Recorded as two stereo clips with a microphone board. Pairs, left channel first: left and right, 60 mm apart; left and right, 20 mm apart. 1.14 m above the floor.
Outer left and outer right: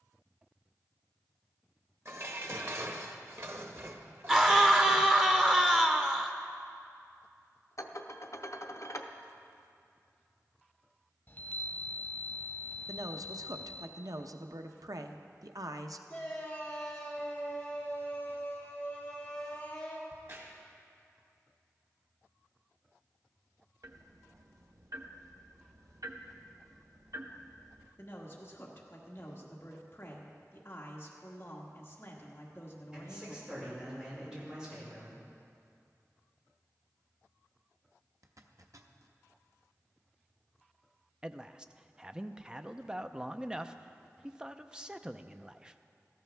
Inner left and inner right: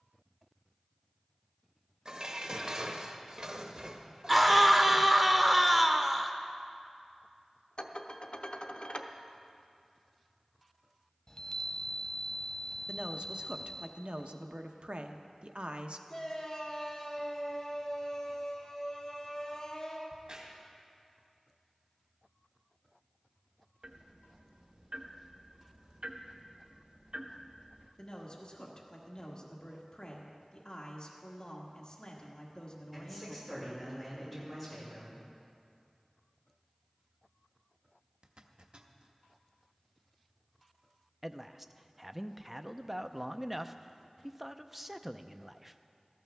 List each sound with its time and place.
2.0 s dishes clattering: 45° right (ahead or behind), 0.8 m
4.3 s a scream: 15° right (ahead or behind), 0.7 m
7.8 s dishes clattering: 55° left (ahead or behind), 0.8 m
11.3 s a chime: 30° left (ahead or behind), 1.0 m
12.9 s a man speaking: 85° right, 0.8 m
16.1 s a shout: 20° left (ahead or behind), 3 m
20.1 s a crack: 55° right (ahead or behind), 2 m
23.8 s ticking: 65° right (ahead or behind), 0.8 m
28.0 s a man speaking: 40° left (ahead or behind), 1.6 m
32.9 s a man speaking: 10° right (ahead or behind), 5.5 m
38.2 s a zipper: 65° right (ahead or behind), 0.8 m
41.2 s a man speaking: 15° right (ahead or behind), 0.5 m